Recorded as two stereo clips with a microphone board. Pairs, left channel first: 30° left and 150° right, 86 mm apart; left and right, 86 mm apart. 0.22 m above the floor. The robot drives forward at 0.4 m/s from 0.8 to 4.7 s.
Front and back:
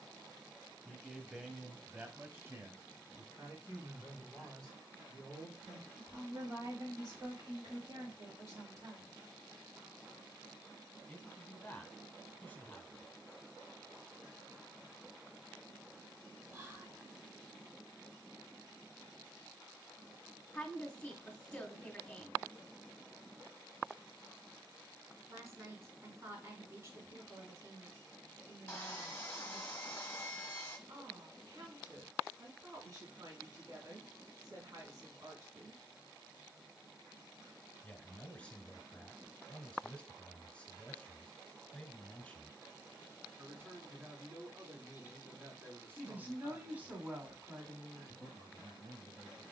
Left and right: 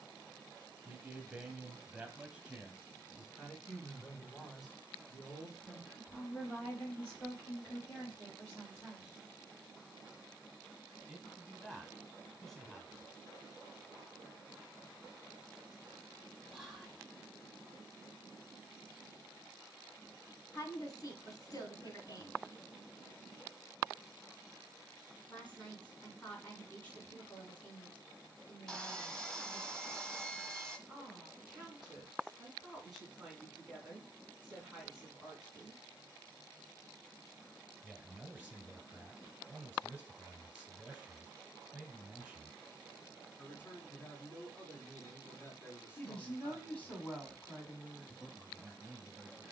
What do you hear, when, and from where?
0.8 s a man speaking: 55° right, 1.0 m; by 3.3 s 160° right, 1.2 m
3.4 s a man speaking: 175° left, 3 m
6.0 s a woman speaking: 165° left, 3 m
11.1 s a man speaking: 5° left, 1.2 m
16.5 s whispering: 175° right, 1.2 m
20.5 s a woman speaking: 100° left, 1.7 m
25.3 s a woman speaking: 160° left, 2.5 m
28.7 s sawing: 15° left, 0.9 m
30.9 s a woman speaking: straight behind, 2.5 m
37.8 s a man speaking: 20° right, 1.0 m
43.4 s a man speaking: 150° left, 1.9 m
46.0 s a woman speaking: 155° left, 1.2 m
48.1 s a man speaking: 150° right, 3.5 m